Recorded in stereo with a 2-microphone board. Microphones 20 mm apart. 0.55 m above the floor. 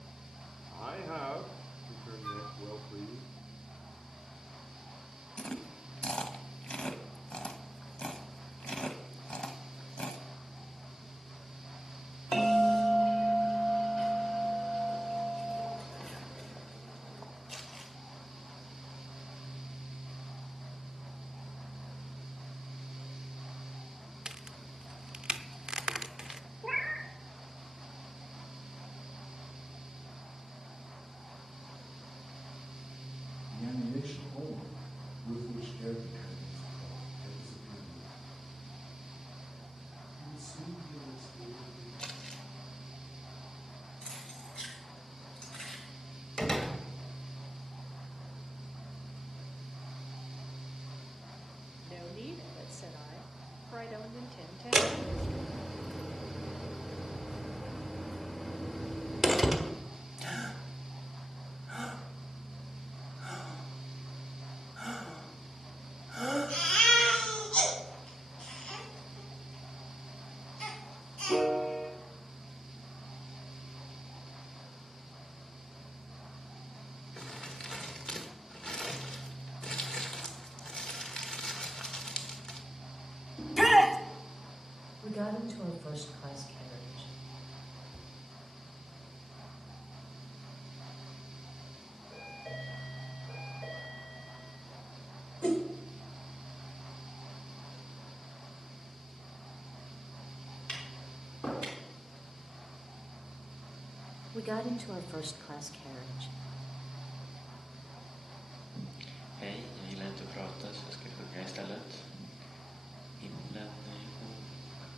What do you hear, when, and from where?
0.7 s a man speaking: 20° right (ahead or behind), 0.8 m
2.2 s a flute: 50° left (ahead or behind), 1.9 m
5.4 s chewing: 75° left (ahead or behind), 1.1 m
12.3 s a bell: 30° left (ahead or behind), 2 m
17.5 s crumpling: 25° left (ahead or behind), 3.5 m
24.2 s a crack: 50° right (ahead or behind), 0.6 m
26.6 s a cat meowing: 10° right (ahead or behind), 0.8 m
33.5 s a man speaking: 35° left (ahead or behind), 3 m
40.2 s a man speaking: 20° left (ahead or behind), 4.5 m
42.0 s crumpling: 55° left (ahead or behind), 1.4 m
44.0 s keys jangling: 55° left (ahead or behind), 3.5 m
46.4 s a door slam: 45° left (ahead or behind), 1.9 m
51.8 s a woman speaking: 15° right (ahead or behind), 0.9 m
54.7 s a door slam: 10° right (ahead or behind), 1.4 m
60.2 s a gasp: 25° right (ahead or behind), 1.4 m
66.5 s a baby crying: 80° left, 3 m
71.3 s a piano: 40° left (ahead or behind), 3.5 m
77.2 s crumpling: 60° left (ahead or behind), 1.5 m
83.4 s a shout: 10° right (ahead or behind), 1.5 m
85.0 s a woman speaking: 5° right (ahead or behind), 2.5 m
87.9 s a cupboard door: 5° right (ahead or behind), 1.5 m
92.1 s a chime: 30° left (ahead or behind), 5.5 m
95.4 s a whoosh: 65° left (ahead or behind), 1.8 m
100.7 s tapping: 55° left (ahead or behind), 4.5 m
104.3 s a woman speaking: 20° right (ahead or behind), 0.8 m
108.8 s singing: centre (ahead or behind), 1.7 m